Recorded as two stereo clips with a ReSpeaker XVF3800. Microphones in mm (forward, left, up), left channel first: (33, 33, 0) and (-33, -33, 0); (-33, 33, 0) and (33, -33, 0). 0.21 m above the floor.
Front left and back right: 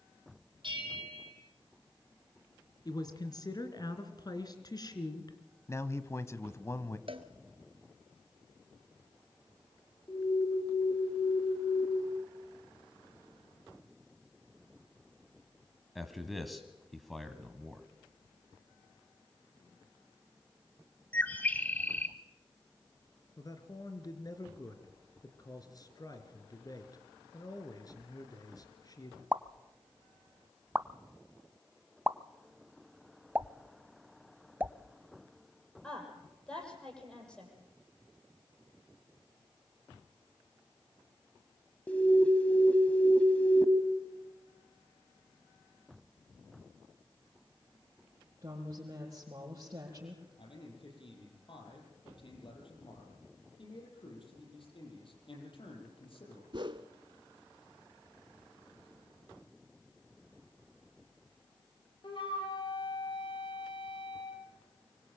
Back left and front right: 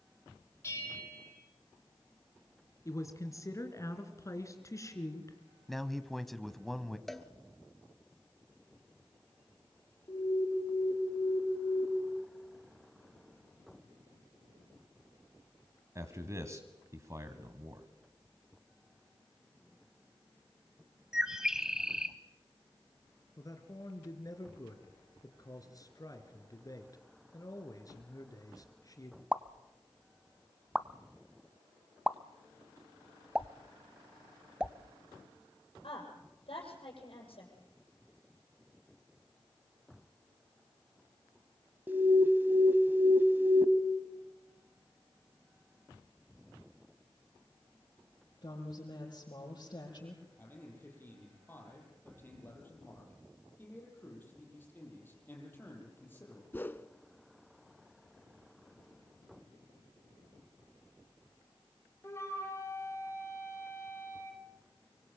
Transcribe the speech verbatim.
It was considered out of place to shoot. Now he pointed with one way. After this, he fired no more. Well, that horn did never good, but caused strife and debate, and always in her days she had... Ah, that I can answer. Don was a man small of stature. Having in fifteen eighty-five obtained letters of marque, he made a cruise to the East Indies and returned with considerable...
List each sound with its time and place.
0.6 s a bell: 165° right, 5 m
2.9 s a woman speaking: 85° left, 3 m
5.7 s a man speaking: 50° left, 1.0 m
7.1 s a cowbell: 140° right, 1.5 m
10.1 s an alarm: 95° left, 8.5 m
15.9 s a man speaking: 45° right, 1.4 m
21.1 s a bird: 25° left, 1.6 m
23.4 s a man speaking: 90° left, 3 m
29.3 s a pop: 105° right, 0.8 m
35.8 s a woman speaking: 125° left, 7 m
41.9 s an alarm: 10° right, 1.1 m
48.4 s a woman speaking: 165° left, 7 m
50.4 s a man speaking: 65° left, 8 m
56.5 s a whoosh: 160° right, 0.6 m
62.0 s a flute: 75° left, 4.5 m